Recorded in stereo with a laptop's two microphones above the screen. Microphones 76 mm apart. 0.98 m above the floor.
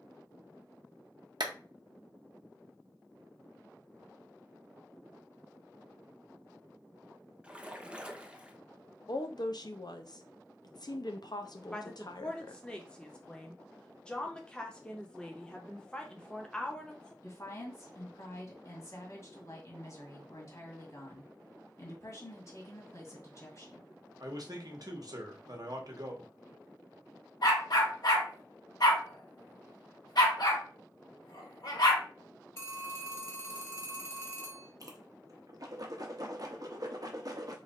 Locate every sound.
1.4 s a clap: 70° right (ahead or behind), 0.7 m
7.4 s a splash: 15° right (ahead or behind), 0.6 m
9.1 s a woman speaking: 65° left (ahead or behind), 0.5 m
11.7 s a woman speaking: 10° left (ahead or behind), 0.6 m
17.2 s a woman speaking: 45° left (ahead or behind), 2 m
24.2 s a man speaking: 55° right (ahead or behind), 1.1 m
27.4 s a dog barking: 60° left (ahead or behind), 1.3 m
32.6 s a phone ringing: 40° left (ahead or behind), 1.5 m
34.8 s a whoosh: 50° right (ahead or behind), 0.6 m